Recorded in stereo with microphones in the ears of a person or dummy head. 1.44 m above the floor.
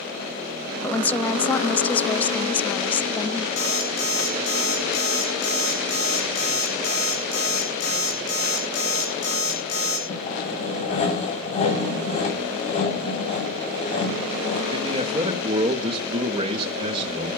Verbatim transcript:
But when Sir Lancelot missed his horse and his harness, then he... In the athletic world, this blew race has no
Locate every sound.
0.8 s a woman speaking: 5° left (ahead or behind), 0.6 m
3.6 s an alarm clock: 85° left, 7 m
10.1 s sawing: 40° left (ahead or behind), 4.5 m
14.7 s a man speaking: 35° right (ahead or behind), 2.5 m